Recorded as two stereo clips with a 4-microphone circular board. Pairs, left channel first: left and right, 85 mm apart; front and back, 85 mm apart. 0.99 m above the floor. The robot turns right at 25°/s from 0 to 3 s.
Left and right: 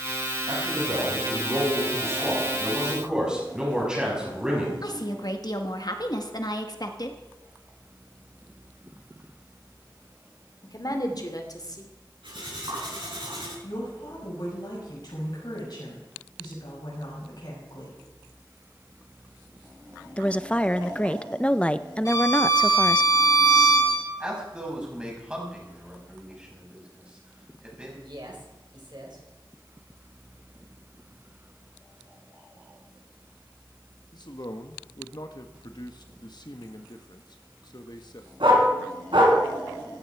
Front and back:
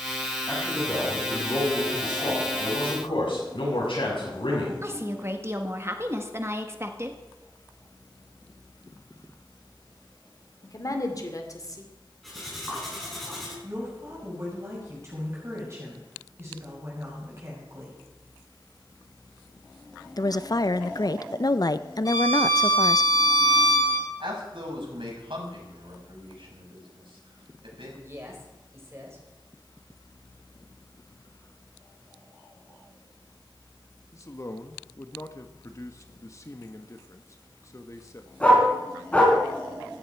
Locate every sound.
0.5 s a man speaking: 75° right, 6.5 m; by 4.7 s 10° right, 6.5 m
4.8 s a woman speaking: 120° left, 1.7 m
10.6 s a woman speaking: 50° left, 2.5 m
12.2 s cutlery clinking: 85° right, 7.5 m
13.6 s a woman speaking: 125° left, 6 m
20.2 s a woman speaking: 15° left, 0.6 m
22.1 s a violin: 40° left, 6.5 m
24.2 s a man speaking: 170° right, 6 m
28.0 s a man speaking: 120° right, 4 m
34.1 s a man speaking: 55° left, 1.0 m
38.4 s a dog barking: 75° right, 4.5 m